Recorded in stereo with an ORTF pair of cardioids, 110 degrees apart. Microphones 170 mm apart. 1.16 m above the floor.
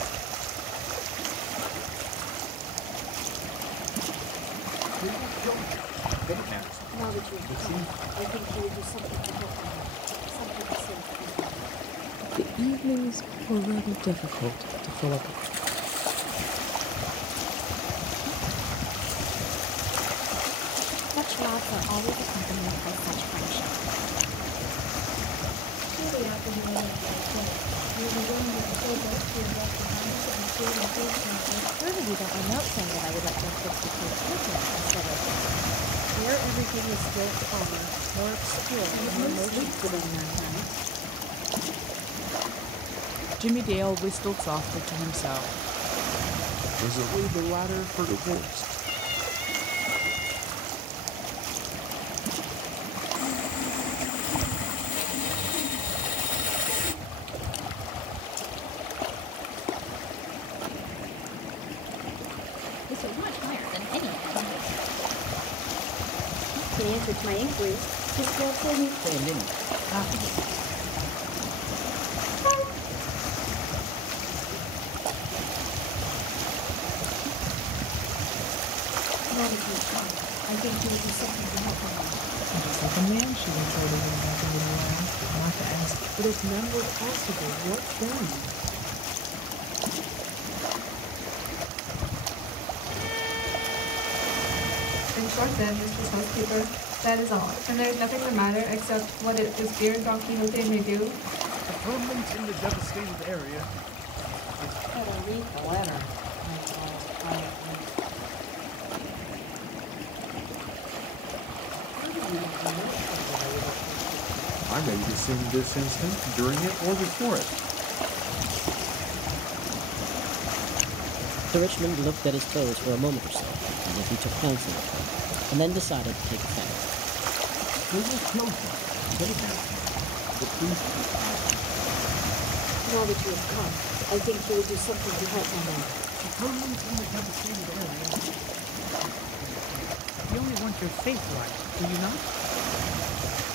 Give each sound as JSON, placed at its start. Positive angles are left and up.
{"t": 5.0, "sound": "a man speaking", "azimuth_deg": 55, "distance_m": 4.0}
{"t": 6.9, "sound": "a woman speaking", "azimuth_deg": 50, "distance_m": 3.5}
{"t": 12.2, "sound": "a woman speaking", "azimuth_deg": 25, "distance_m": 0.5}
{"t": 15.4, "sound": "chewing", "azimuth_deg": 70, "distance_m": 5.0}
{"t": 21.1, "sound": "a woman speaking", "azimuth_deg": 60, "distance_m": 0.6}
{"t": 25.9, "sound": "a woman speaking", "azimuth_deg": 70, "distance_m": 4.0}
{"t": 31.7, "sound": "a woman speaking", "azimuth_deg": 10, "distance_m": 0.6}
{"t": 36.2, "sound": "a woman speaking", "azimuth_deg": -70, "distance_m": 0.6}
{"t": 38.9, "sound": "a woman speaking", "azimuth_deg": 60, "distance_m": 3.5}
{"t": 43.4, "sound": "a woman speaking", "azimuth_deg": 0, "distance_m": 0.5}
{"t": 46.8, "sound": "a man speaking", "azimuth_deg": -55, "distance_m": 0.6}
{"t": 48.8, "sound": "a cat meowing", "azimuth_deg": 70, "distance_m": 4.0}
{"t": 53.1, "sound": "sawing", "azimuth_deg": 50, "distance_m": 0.9}
{"t": 62.9, "sound": "a woman speaking", "azimuth_deg": 50, "distance_m": 2.5}
{"t": 66.8, "sound": "a woman speaking", "azimuth_deg": 40, "distance_m": 2.5}
{"t": 69.0, "sound": "a man speaking", "azimuth_deg": 20, "distance_m": 1.8}
{"t": 72.4, "sound": "a flute", "azimuth_deg": 35, "distance_m": 0.7}
{"t": 79.3, "sound": "a woman speaking", "azimuth_deg": 60, "distance_m": 3.5}
{"t": 82.5, "sound": "a woman speaking", "azimuth_deg": 45, "distance_m": 1.9}
{"t": 86.2, "sound": "a woman speaking", "azimuth_deg": -35, "distance_m": 1.1}
{"t": 92.9, "sound": "a violin", "azimuth_deg": 55, "distance_m": 2.0}
{"t": 95.1, "sound": "a woman speaking", "azimuth_deg": 65, "distance_m": 5.5}
{"t": 101.7, "sound": "a man speaking", "azimuth_deg": 0, "distance_m": 1.1}
{"t": 104.9, "sound": "a woman speaking", "azimuth_deg": 50, "distance_m": 3.5}
{"t": 111.9, "sound": "a woman speaking", "azimuth_deg": 55, "distance_m": 3.5}
{"t": 114.7, "sound": "a man speaking", "azimuth_deg": 15, "distance_m": 1.8}
{"t": 121.5, "sound": "a man speaking", "azimuth_deg": -40, "distance_m": 0.5}
{"t": 127.9, "sound": "a man speaking", "azimuth_deg": 35, "distance_m": 1.2}
{"t": 132.9, "sound": "a woman speaking", "azimuth_deg": 40, "distance_m": 2.5}
{"t": 136.2, "sound": "a man speaking", "azimuth_deg": -25, "distance_m": 1.8}
{"t": 140.3, "sound": "a man speaking", "azimuth_deg": 55, "distance_m": 0.6}